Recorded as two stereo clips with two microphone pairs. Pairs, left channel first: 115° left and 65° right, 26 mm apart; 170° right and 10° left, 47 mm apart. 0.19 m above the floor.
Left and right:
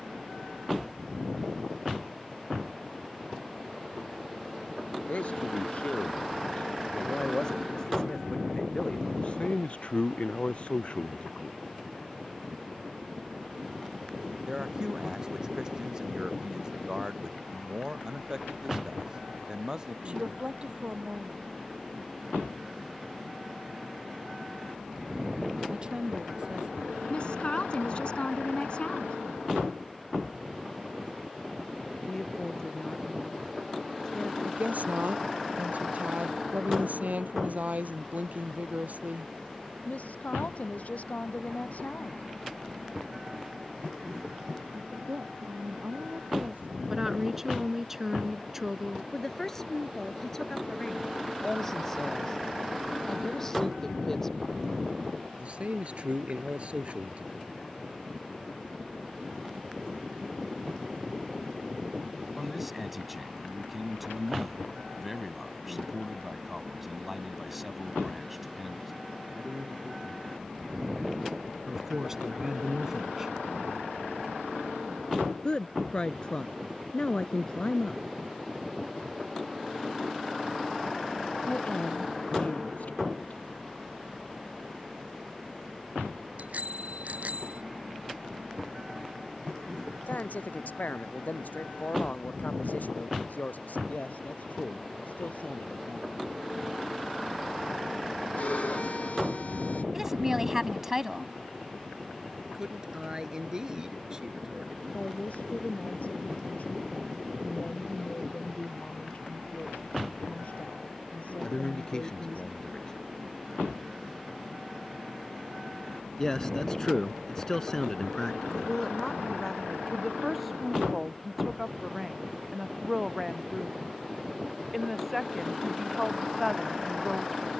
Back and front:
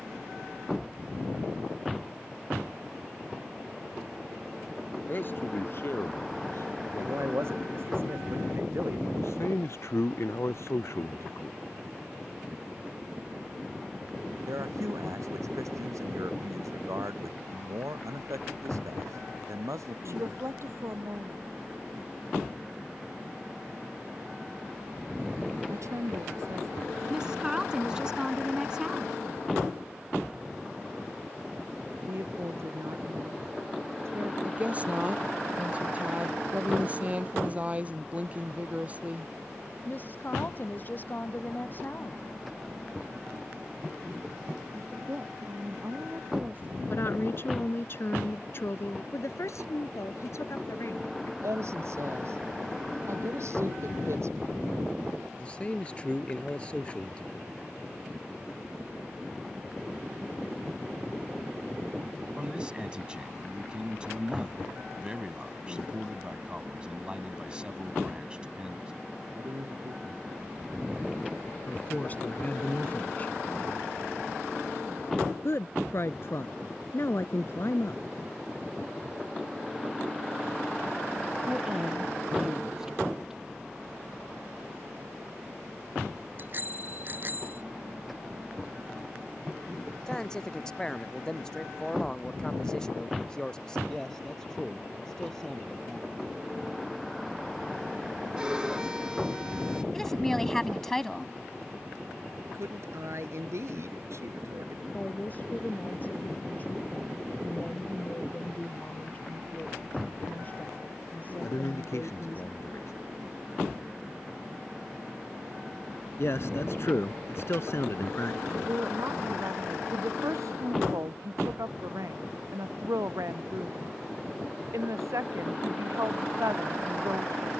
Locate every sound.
5.1 s a man speaking: 140° left; by 8.0 s 160° left
7.0 s a man speaking: 50° left
9.1 s a man speaking: 155° left
14.5 s a man speaking: 5° right
20.1 s a woman speaking: 20° right
25.7 s a woman speaking: 15° right
27.1 s a woman speaking: 75° left
32.1 s a woman speaking: 45° left
34.4 s a woman speaking: 55° right
39.9 s a woman speaking: 135° left
44.7 s a woman speaking: 45° right
46.9 s a woman speaking: 145° right
49.1 s a woman speaking: 175° right
51.4 s a woman speaking: 35° left
55.4 s a man speaking: 105° right
62.4 s a man speaking: 5° left
69.3 s a man speaking: 10° left
71.7 s a man speaking: 135° right
75.4 s a woman speaking: 160° left
81.5 s a woman speaking: 85° left
86.4 s a bicycle bell: 45° right
90.1 s a man speaking: 110° left
93.9 s a man speaking: 105° left
98.3 s a violin: 80° left
99.9 s a woman speaking: 105° right
102.5 s a man speaking: 10° right
104.9 s a woman speaking: 130° left
111.4 s a man speaking: 170° left
116.2 s a man speaking: 175° left
118.5 s a woman speaking: 35° left
119.9 s a woman speaking: 20° left